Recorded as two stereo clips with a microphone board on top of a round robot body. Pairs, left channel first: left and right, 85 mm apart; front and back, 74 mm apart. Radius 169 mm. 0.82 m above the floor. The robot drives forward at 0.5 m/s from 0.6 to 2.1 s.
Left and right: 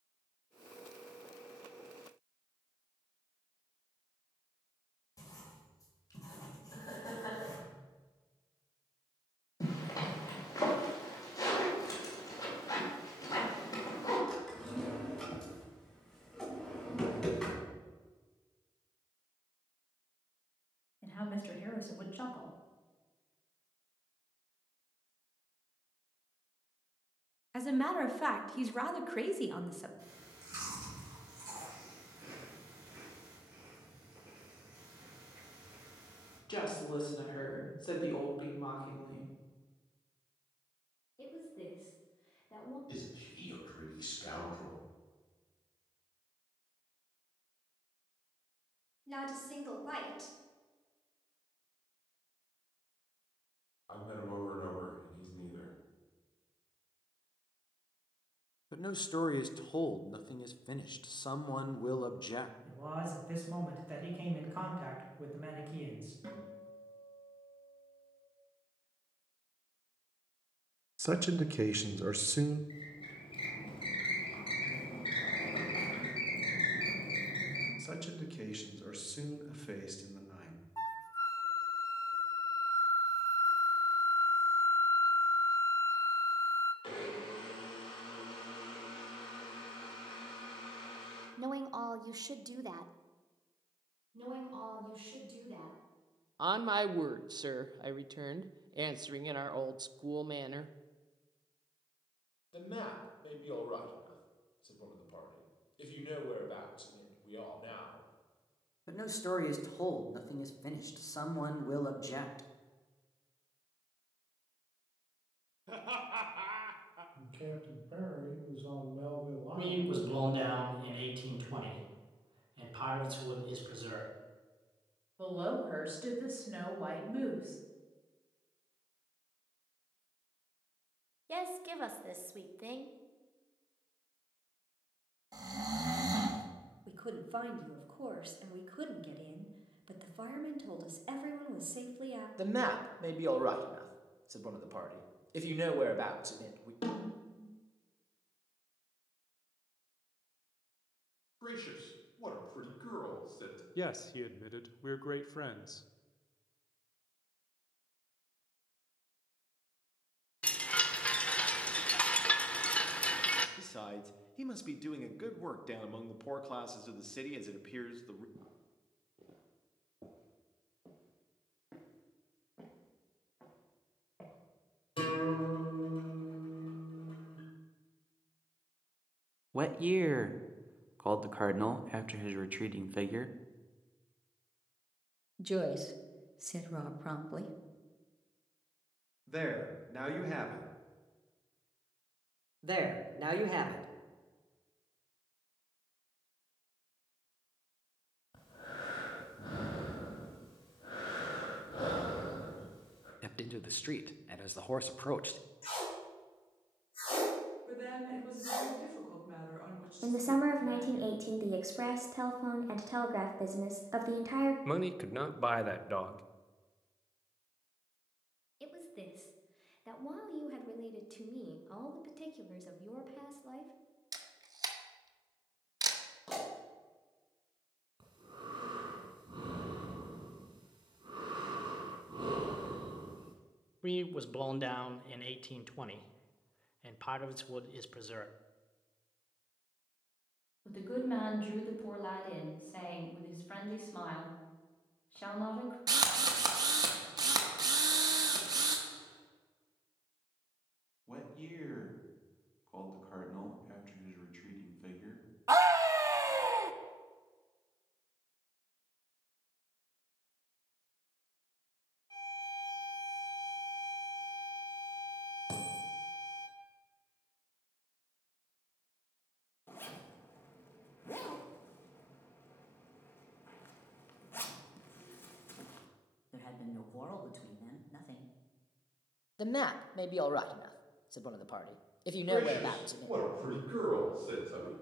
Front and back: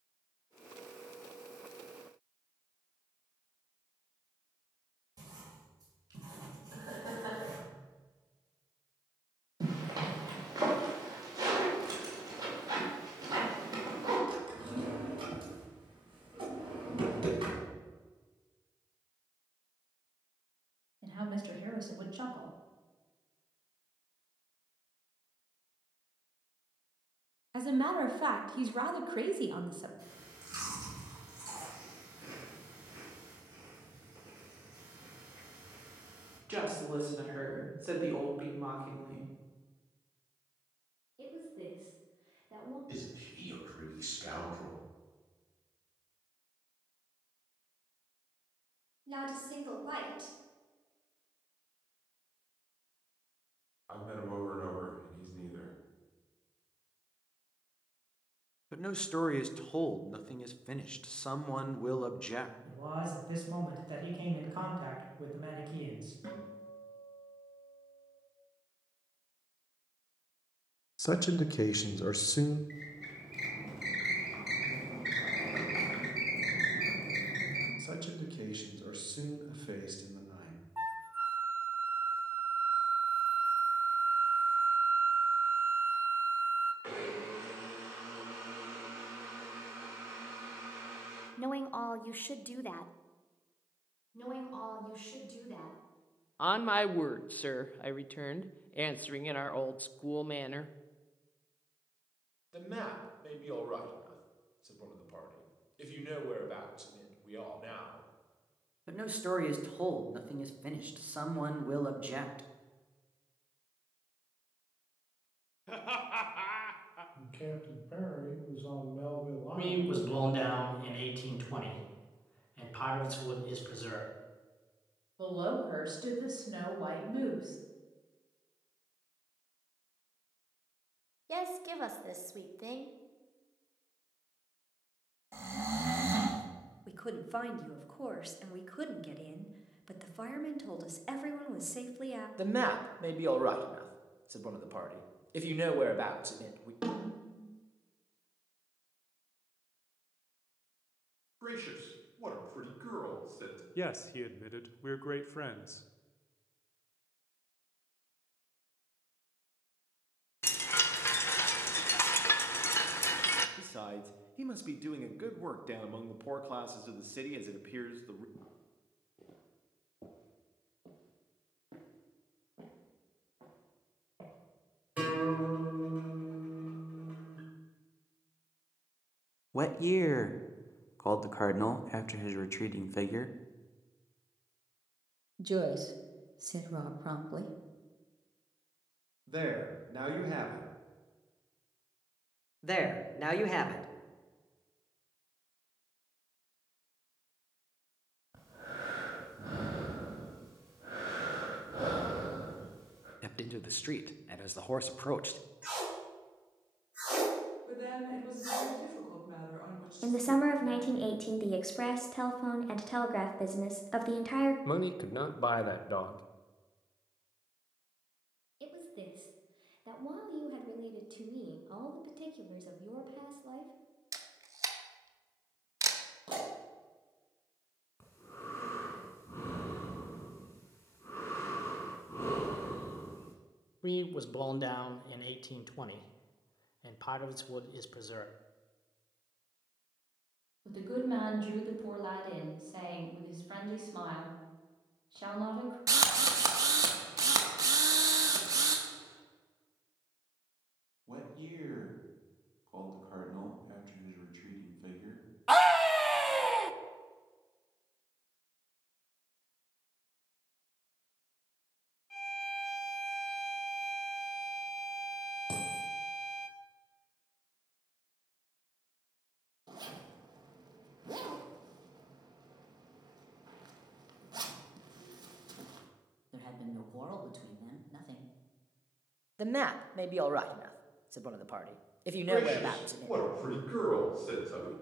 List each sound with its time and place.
5.2 s writing: 140° left, 2.5 m
6.7 s laughter: 140° left, 3.5 m
9.6 s a zipper: 140° left, 2 m
14.3 s a drawer: 175° left, 2.5 m
21.0 s a woman speaking: 155° left, 1.9 m
27.5 s a woman speaking: straight behind, 1.2 m
30.0 s chewing: 140° right, 4 m
36.5 s a woman speaking: 115° left, 2.5 m
41.2 s a woman speaking: 145° left, 2.5 m
42.9 s a man speaking: 125° left, 4.5 m
49.1 s a woman speaking: straight behind, 3.5 m
53.9 s a man speaking: 110° left, 4 m
58.7 s a man speaking: 75° left, 0.7 m
62.6 s a man speaking: 160° right, 1.7 m
66.2 s a guitar: 135° right, 2.5 m
71.0 s a man speaking: 35° right, 0.6 m
72.7 s a squeak: 95° left, 1.7 m
77.8 s a man speaking: 175° right, 1.5 m
80.8 s a flute: 125° left, 0.8 m
86.8 s a blender: 115° left, 1.5 m
91.4 s a woman speaking: 60° right, 0.7 m
94.1 s a woman speaking: 80° right, 3.5 m
96.4 s a woman speaking: 70° right, 0.5 m
102.5 s a man speaking: 95° left, 1.8 m
108.9 s a man speaking: 115° left, 1.2 m
115.7 s laughter: 80° right, 1.5 m
117.2 s a man speaking: 75° right, 3.5 m
119.6 s a man speaking: 75° right, 3 m
125.2 s a woman speaking: 155° right, 2.5 m
131.3 s a woman speaking: 150° right, 1.1 m
135.3 s snoring: 125° right, 1.4 m
136.9 s a woman speaking: 90° right, 1.3 m
142.4 s a man speaking: 135° right, 1.2 m
146.8 s a snare drum: 100° left, 0.6 m
151.4 s a man speaking: 125° left, 1.9 m
153.8 s a man speaking: 50° left, 0.5 m
160.4 s a chime: 25° left, 0.7 m
163.6 s a man speaking: 165° left, 0.9 m
168.3 s footsteps: 55° right, 1.5 m; by 174.4 s 175° left, 4 m
175.0 s a guitar: 105° left, 3 m
179.5 s a man speaking: 25° right, 0.7 m
185.4 s a woman speaking: 175° right, 1.1 m
189.3 s a man speaking: 175° right, 1.6 m
192.6 s a man speaking: 80° right, 1.2 m
198.3 s breathing: 125° left, 1.1 m
203.2 s a man speaking: 40° left, 0.7 m
205.6 s tape being pulled: 100° left, 3 m
207.7 s a woman speaking: 160° right, 4 m
210.0 s a woman speaking: 80° right, 0.9 m
214.7 s a man speaking: straight ahead, 0.6 m
218.6 s a woman speaking: straight behind, 1.4 m
224.1 s a camera shutter: 135° right, 0.9 m
226.3 s a pop: straight behind, 3.5 m
228.0 s breathing: 60° right, 1.6 m
233.8 s a man speaking: 15° left, 0.5 m
240.7 s a woman speaking: 165° left, 2.5 m
245.9 s a drill: 135° right, 0.6 m
251.1 s a man speaking: 170° left, 2 m
255.5 s a scream: 90° right, 0.8 m
262.1 s a violin: 90° left, 1.2 m
265.5 s a dropped coin: 10° left, 0.6 m
269.7 s a zipper: 155° left, 1.1 m
276.3 s a man speaking: 150° left, 1.2 m
279.4 s a man speaking: 120° left, 0.5 m
282.3 s a man speaking: 85° right, 2.5 m